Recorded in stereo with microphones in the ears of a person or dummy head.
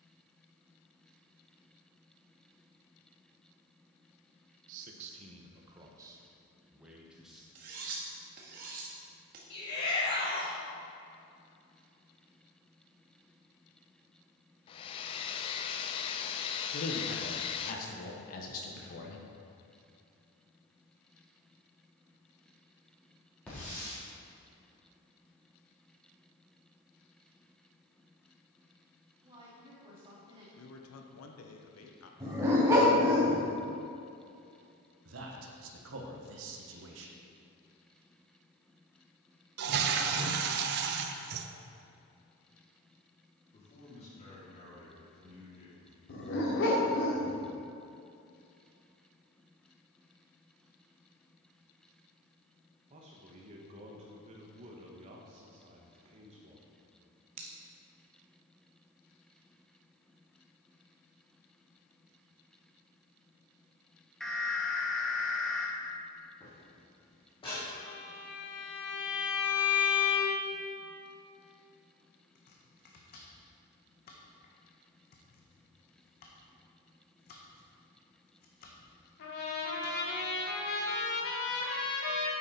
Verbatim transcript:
sixteen across. Way to... Yeah! We're going to do kind of a pass the ball as I stood beforehand. Why, your board's locked in. We were taught one day of eight hours. That is the core of this situation. Before Miss Merrick communicated with you. Possibly he had gone to a bit of wood on the opposite side of the cave's wall.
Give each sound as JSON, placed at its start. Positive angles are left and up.
{"t": 4.7, "sound": "a man speaking", "side_deg": -50, "distance_m": 1.1}
{"t": 7.5, "sound": "cutlery clinking", "side_deg": -50, "distance_m": 1.4}
{"t": 9.5, "sound": "a shout", "side_deg": 60, "distance_m": 3.5}
{"t": 14.7, "sound": "a hair dryer", "side_deg": 35, "distance_m": 0.7}
{"t": 16.7, "sound": "a man speaking", "side_deg": 50, "distance_m": 1.3}
{"t": 23.5, "sound": "a hiss", "side_deg": 10, "distance_m": 4.0}
{"t": 29.2, "sound": "a woman speaking", "side_deg": -30, "distance_m": 3.0}
{"t": 30.6, "sound": "a man speaking", "side_deg": 80, "distance_m": 1.1}
{"t": 32.2, "sound": "a dog barking", "side_deg": -20, "distance_m": 2.5}
{"t": 35.0, "sound": "a man speaking", "side_deg": -80, "distance_m": 1.4}
{"t": 39.6, "sound": "a toilet flushing", "side_deg": -60, "distance_m": 0.8}
{"t": 43.5, "sound": "a man speaking", "side_deg": 45, "distance_m": 4.0}
{"t": 46.1, "sound": "a dog barking", "side_deg": 55, "distance_m": 1.9}
{"t": 52.9, "sound": "a man speaking", "side_deg": -35, "distance_m": 1.3}
{"t": 57.4, "sound": "scissors", "side_deg": -40, "distance_m": 1.1}
{"t": 64.2, "sound": "an alarm", "side_deg": 5, "distance_m": 1.2}
{"t": 66.4, "sound": "footsteps", "side_deg": 10, "distance_m": 3.0}
{"t": 67.8, "sound": "a violin", "side_deg": 60, "distance_m": 3.5}
{"t": 72.3, "sound": "chopping", "side_deg": 50, "distance_m": 1.4}
{"t": 79.2, "sound": "a trumpet", "side_deg": 60, "distance_m": 2.0}